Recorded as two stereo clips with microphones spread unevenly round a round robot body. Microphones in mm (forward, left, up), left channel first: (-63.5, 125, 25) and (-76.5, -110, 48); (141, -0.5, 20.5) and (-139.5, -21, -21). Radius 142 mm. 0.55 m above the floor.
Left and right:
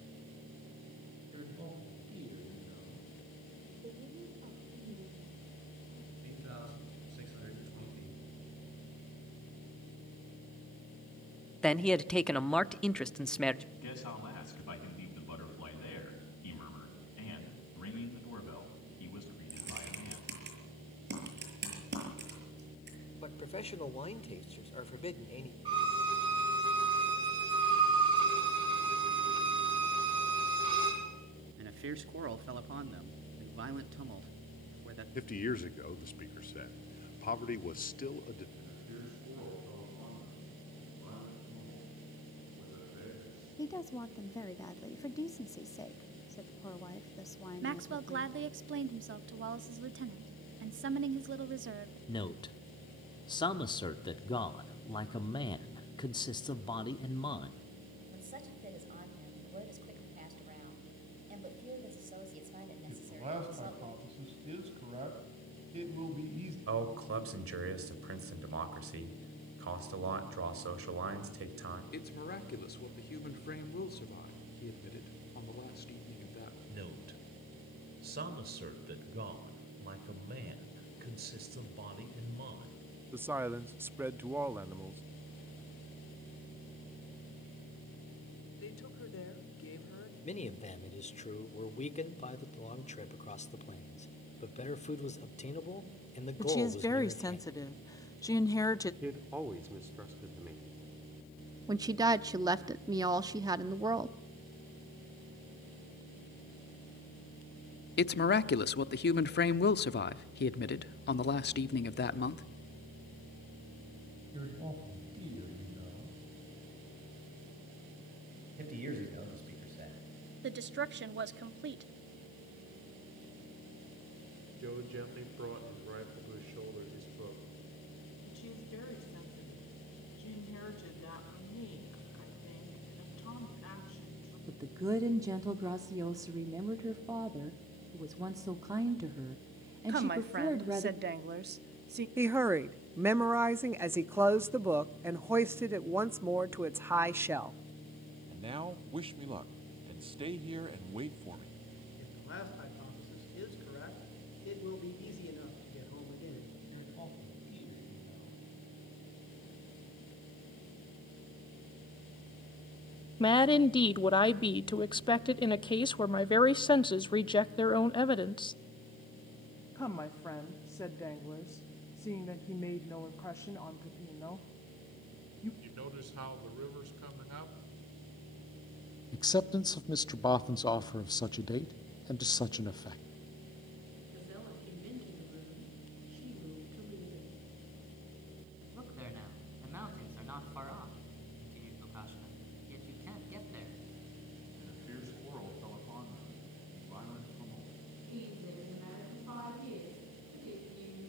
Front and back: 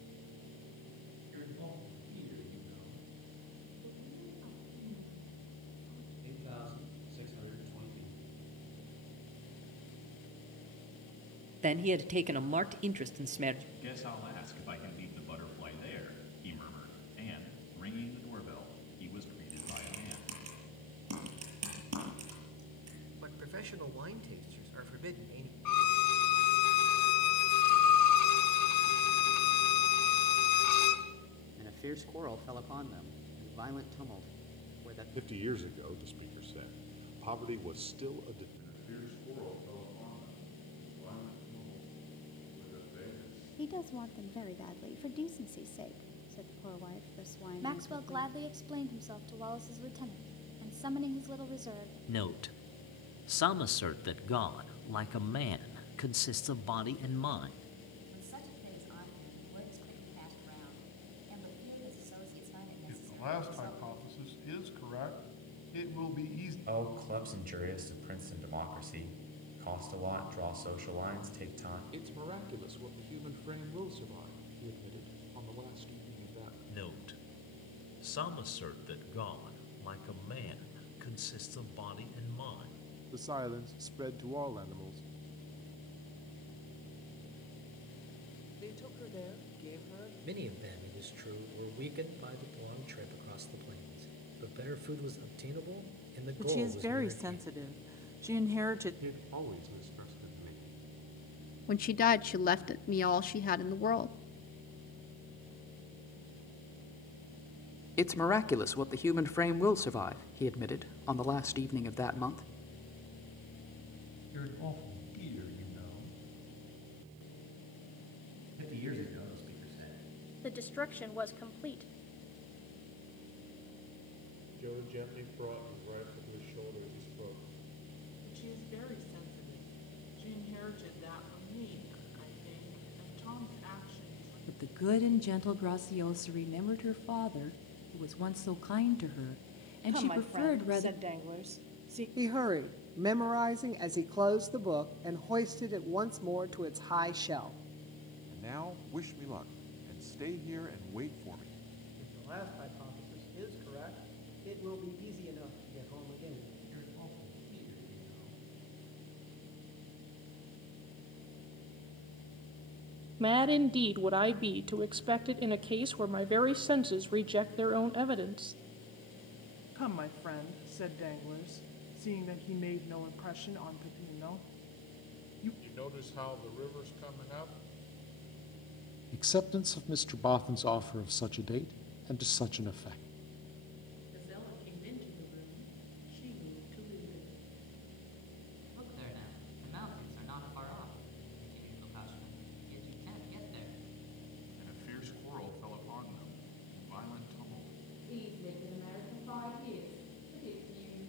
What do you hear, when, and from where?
1.3 s a man speaking: 160° right, 8.5 m
3.8 s a woman speaking: 150° right, 2.5 m
6.2 s a man speaking: 105° right, 9 m
11.6 s a man speaking: 165° left, 0.8 m
13.7 s a man speaking: 65° left, 4 m
19.5 s typing on a keyboard: 135° right, 7.5 m
23.2 s a man speaking: 145° left, 1.7 m
25.6 s a violin: 20° right, 6 m
31.6 s a man speaking: 110° right, 1.0 m
35.1 s a man speaking: 125° left, 1.1 m
38.6 s a man speaking: 75° right, 10 m
43.6 s a woman speaking: 70° left, 0.9 m
47.6 s a woman speaking: 110° right, 0.9 m
52.1 s a man speaking: 25° left, 0.8 m
58.1 s a woman speaking: 150° right, 3.5 m
62.9 s a man speaking: 25° right, 3.5 m
66.7 s a man speaking: 120° right, 3.5 m
71.9 s a woman speaking: 120° left, 1.7 m
76.7 s a man speaking: 40° right, 2.5 m
83.1 s a man speaking: 175° right, 0.6 m
88.6 s a woman speaking: 85° left, 2 m
90.2 s a man speaking: 140° left, 1.5 m
96.4 s a woman speaking: 130° left, 0.7 m
99.0 s a man speaking: 175° right, 1.4 m
101.7 s a woman speaking: 25° right, 0.6 m
108.0 s a woman speaking: 90° left, 0.9 m
114.3 s a man speaking: 20° right, 3.5 m
118.6 s a man speaking: 150° right, 4.5 m
120.4 s a woman speaking: 85° right, 0.8 m
124.6 s a man speaking: 120° right, 2 m
128.2 s a woman speaking: 55° left, 3 m
134.5 s a woman speaking: 15° right, 0.9 m
139.9 s a woman speaking: 125° right, 1.0 m
142.2 s a woman speaking: 175° right, 0.6 m
148.3 s a man speaking: 140° right, 0.8 m
152.0 s a man speaking: 105° left, 2.5 m
156.7 s a man speaking: 150° left, 4.5 m
163.2 s a woman speaking: 135° left, 0.7 m
169.8 s a woman speaking: 20° left, 0.8 m
175.6 s a man speaking: 75° right, 2 m
179.1 s a man speaking: 75° left, 0.7 m
184.1 s a woman speaking: 55° right, 9.5 m
188.7 s a man speaking: 175° right, 6 m
194.6 s a man speaking: 15° right, 5.5 m
198.1 s a woman speaking: 70° right, 9 m